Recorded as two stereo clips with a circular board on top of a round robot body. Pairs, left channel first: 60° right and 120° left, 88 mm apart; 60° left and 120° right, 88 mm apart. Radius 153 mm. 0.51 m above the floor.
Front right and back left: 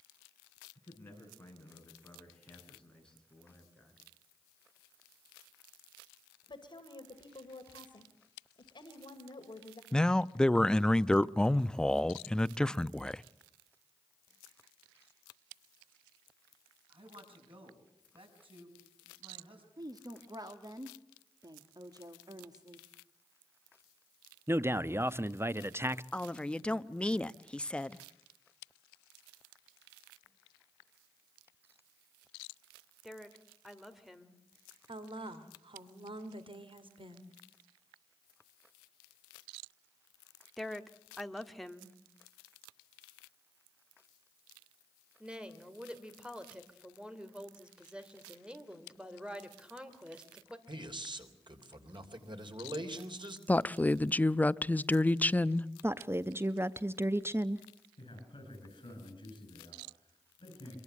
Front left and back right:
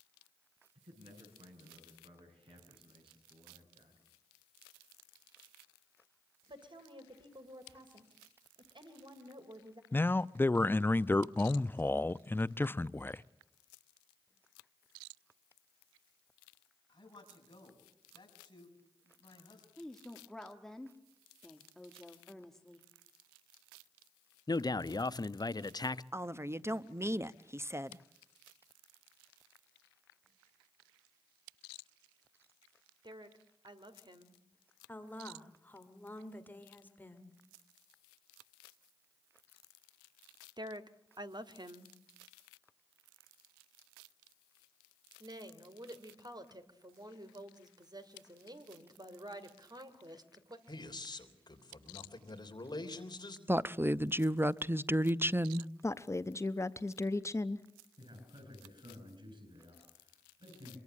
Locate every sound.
0.8 s a man speaking: 125° right, 6 m; by 4.1 s 145° right, 7 m
6.5 s a woman speaking: 95° right, 2.5 m
9.9 s a man speaking: 15° left, 0.7 m
16.9 s a man speaking: 100° left, 6 m
19.8 s a woman speaking: 140° left, 1.6 m
24.5 s a man speaking: 70° left, 0.8 m
26.1 s a woman speaking: 125° right, 0.9 m
33.0 s a woman speaking: 155° right, 2.0 m
34.9 s a woman speaking: 130° left, 2.0 m
40.6 s a woman speaking: 150° right, 1.6 m
45.2 s a woman speaking: 160° right, 2.5 m
50.7 s a man speaking: 95° left, 3.5 m
53.5 s a woman speaking: 105° right, 0.7 m
55.8 s a woman speaking: 80° left, 0.8 m
58.0 s a man speaking: 95° right, 9.5 m